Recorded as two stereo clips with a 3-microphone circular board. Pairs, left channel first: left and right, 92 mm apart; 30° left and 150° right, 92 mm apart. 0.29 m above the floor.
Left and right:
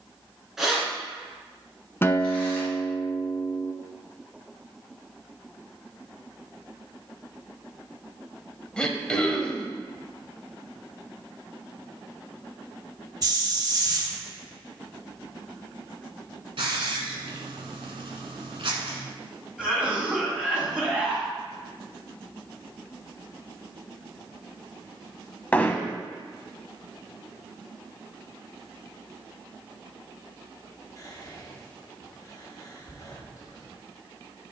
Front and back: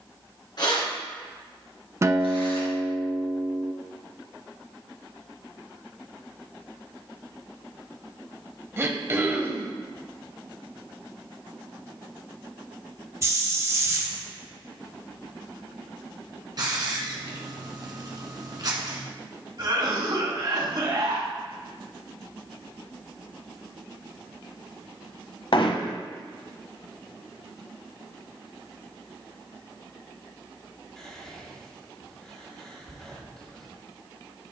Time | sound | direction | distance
0.6 | keys jangling | 5° right | 1.9 m
2.0 | a guitar | 155° left | 0.6 m
8.8 | throat clearing | 165° left | 0.8 m
13.2 | a hiss | 105° right | 0.8 m
16.6 | a hiss | 110° right | 1.5 m
19.6 | a cough | 165° right | 2.0 m
25.5 | hammering | 20° left | 0.6 m
31.0 | whispering | 110° left | 1.7 m